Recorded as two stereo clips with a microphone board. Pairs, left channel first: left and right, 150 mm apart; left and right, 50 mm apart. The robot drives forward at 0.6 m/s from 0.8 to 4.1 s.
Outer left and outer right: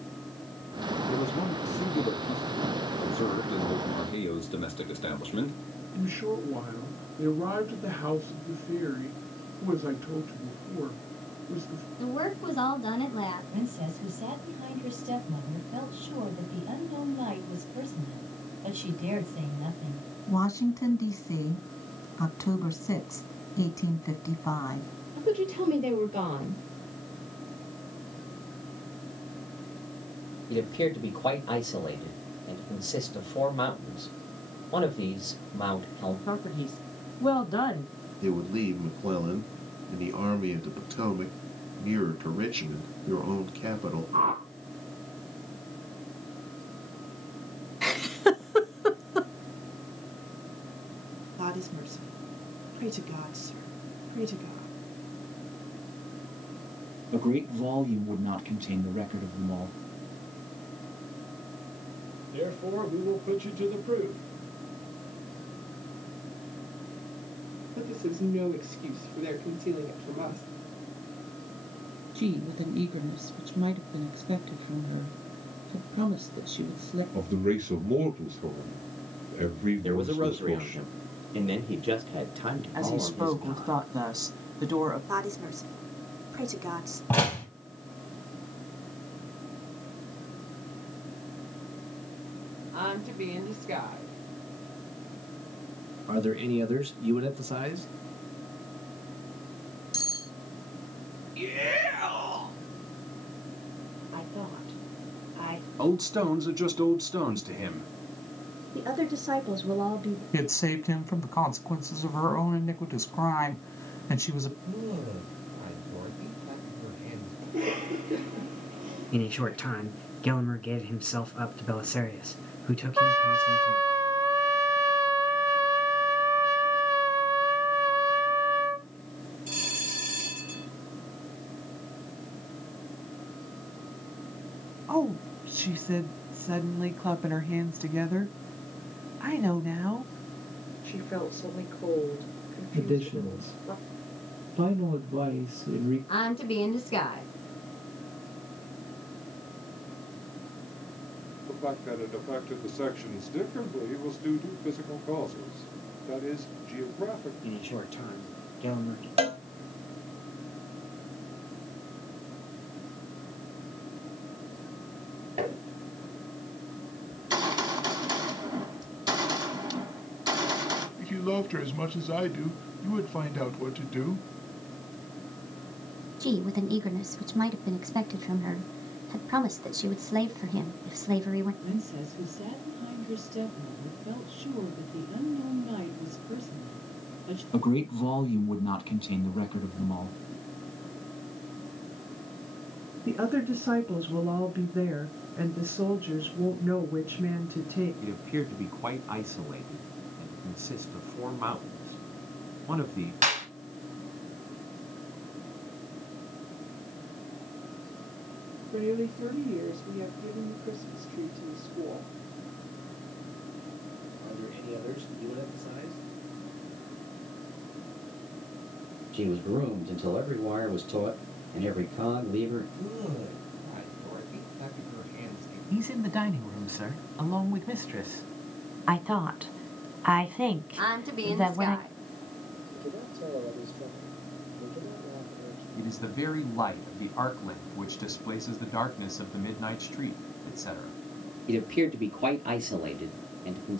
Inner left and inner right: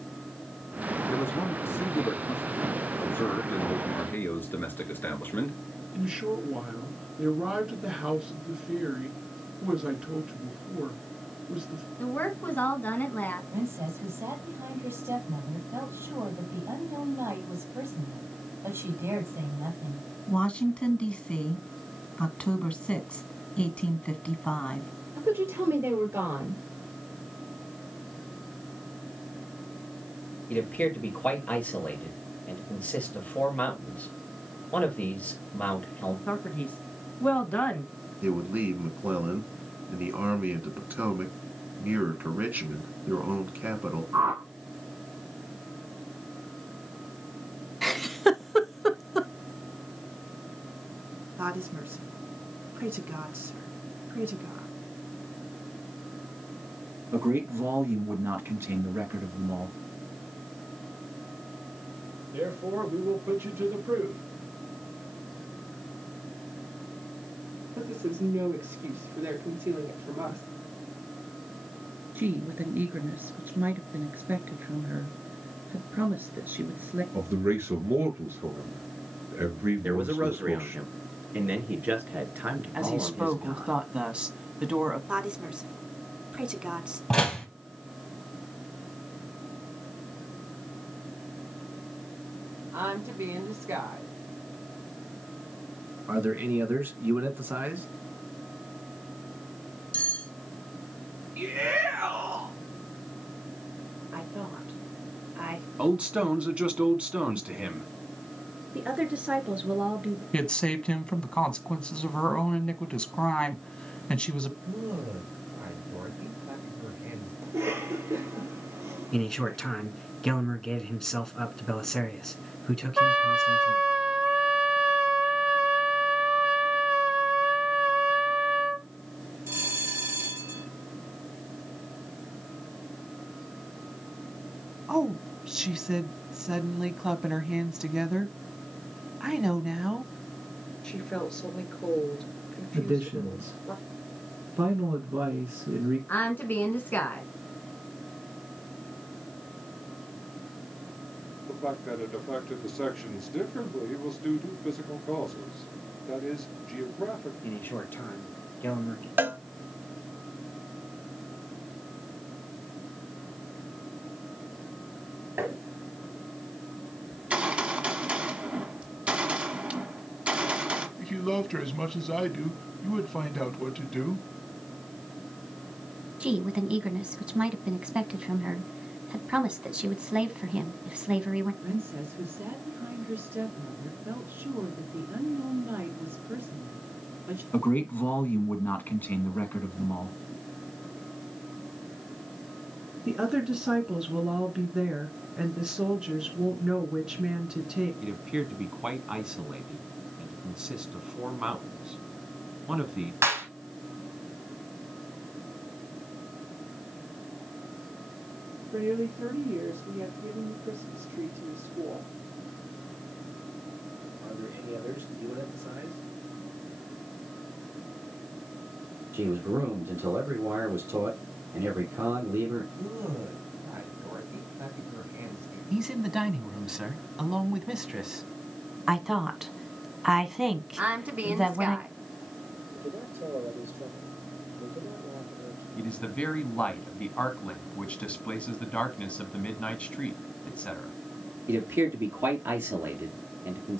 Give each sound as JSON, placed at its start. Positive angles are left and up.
{"t": 1.1, "sound": "a man speaking", "side_deg": 55, "distance_m": 2.5}
{"t": 5.9, "sound": "a woman speaking", "side_deg": -20, "distance_m": 3.0}
{"t": 12.0, "sound": "a woman speaking", "side_deg": 40, "distance_m": 2.0}
{"t": 13.5, "sound": "a woman speaking", "side_deg": -70, "distance_m": 5.5}
{"t": 20.3, "sound": "a woman speaking", "side_deg": 25, "distance_m": 1.8}
{"t": 25.1, "sound": "a woman speaking", "side_deg": -65, "distance_m": 4.5}
{"t": 30.5, "sound": "a man speaking", "side_deg": 25, "distance_m": 4.0}
{"t": 36.3, "sound": "a man speaking", "side_deg": 30, "distance_m": 2.0}
{"t": 38.2, "sound": "a man speaking", "side_deg": -40, "distance_m": 2.0}
{"t": 44.1, "sound": "a whoosh", "side_deg": -65, "distance_m": 4.5}
{"t": 47.8, "sound": "a giggle", "side_deg": 0, "distance_m": 0.6}
{"t": 51.4, "sound": "a woman speaking", "side_deg": -55, "distance_m": 2.0}
{"t": 57.1, "sound": "a man speaking", "side_deg": -60, "distance_m": 2.5}
{"t": 62.3, "sound": "a man speaking", "side_deg": -65, "distance_m": 4.0}
{"t": 67.8, "sound": "a woman speaking", "side_deg": -70, "distance_m": 4.5}
{"t": 72.2, "sound": "a woman speaking", "side_deg": -45, "distance_m": 3.0}
{"t": 77.1, "sound": "a man speaking", "side_deg": -65, "distance_m": 2.5}
{"t": 79.8, "sound": "a man speaking", "side_deg": -40, "distance_m": 2.5}
{"t": 82.7, "sound": "a woman speaking", "side_deg": -25, "distance_m": 1.6}
{"t": 85.1, "sound": "a woman speaking", "side_deg": -20, "distance_m": 1.3}
{"t": 87.1, "sound": "a door slam", "side_deg": 15, "distance_m": 3.5}
{"t": 92.7, "sound": "a woman speaking", "side_deg": -75, "distance_m": 4.5}
{"t": 96.1, "sound": "a man speaking", "side_deg": -45, "distance_m": 1.6}
{"t": 99.9, "sound": "cutlery clinking", "side_deg": 30, "distance_m": 1.3}
{"t": 101.4, "sound": "a shout", "side_deg": -50, "distance_m": 2.0}
{"t": 104.1, "sound": "a woman speaking", "side_deg": -40, "distance_m": 3.5}
{"t": 105.8, "sound": "a man speaking", "side_deg": -25, "distance_m": 2.0}
{"t": 108.7, "sound": "a woman speaking", "side_deg": -30, "distance_m": 2.5}
{"t": 110.3, "sound": "a woman speaking", "side_deg": 20, "distance_m": 1.3}
{"t": 114.6, "sound": "a man speaking", "side_deg": -65, "distance_m": 4.0}
{"t": 117.4, "sound": "a cough", "side_deg": -75, "distance_m": 5.0}
{"t": 119.1, "sound": "a man speaking", "side_deg": 10, "distance_m": 2.0}
{"t": 123.0, "sound": "a trumpet", "side_deg": -20, "distance_m": 0.9}
{"t": 129.5, "sound": "a bell", "side_deg": -70, "distance_m": 4.5}
{"t": 134.9, "sound": "a woman speaking", "side_deg": -15, "distance_m": 1.0}
{"t": 140.8, "sound": "a woman speaking", "side_deg": 15, "distance_m": 3.5}
{"t": 142.7, "sound": "a man speaking", "side_deg": -55, "distance_m": 2.0}
{"t": 146.1, "sound": "a woman speaking", "side_deg": 40, "distance_m": 1.7}
{"t": 151.5, "sound": "a man speaking", "side_deg": 5, "distance_m": 3.0}
{"t": 157.4, "sound": "a man speaking", "side_deg": 45, "distance_m": 4.0}
{"t": 159.2, "sound": "a cowbell", "side_deg": -45, "distance_m": 0.6}
{"t": 165.4, "sound": "tapping", "side_deg": -60, "distance_m": 4.0}
{"t": 167.1, "sound": "a gunshot", "side_deg": -30, "distance_m": 1.7}
{"t": 171.0, "sound": "a man speaking", "side_deg": 5, "distance_m": 1.5}
{"t": 176.2, "sound": "a woman speaking", "side_deg": -25, "distance_m": 1.3}
{"t": 181.6, "sound": "a woman speaking", "side_deg": -55, "distance_m": 2.5}
{"t": 187.5, "sound": "a man speaking", "side_deg": 40, "distance_m": 1.9}
{"t": 193.1, "sound": "a woman speaking", "side_deg": -15, "distance_m": 2.0}
{"t": 198.0, "sound": "a man speaking", "side_deg": -20, "distance_m": 1.5}
{"t": 203.2, "sound": "a clap", "side_deg": -65, "distance_m": 4.5}
{"t": 208.7, "sound": "a woman speaking", "side_deg": -70, "distance_m": 4.0}
{"t": 214.2, "sound": "a man speaking", "side_deg": -70, "distance_m": 5.0}
{"t": 219.1, "sound": "a man speaking", "side_deg": -75, "distance_m": 4.5}
{"t": 222.7, "sound": "a man speaking", "side_deg": -65, "distance_m": 5.0}
{"t": 225.7, "sound": "a man speaking", "side_deg": -15, "distance_m": 1.2}
{"t": 228.9, "sound": "a woman speaking", "side_deg": -10, "distance_m": 1.3}
{"t": 230.8, "sound": "a woman speaking", "side_deg": -40, "distance_m": 1.9}
{"t": 232.7, "sound": "a man speaking", "side_deg": -75, "distance_m": 6.0}
{"t": 235.8, "sound": "a man speaking", "side_deg": 25, "distance_m": 1.9}
{"t": 241.5, "sound": "a man speaking", "side_deg": -70, "distance_m": 3.5}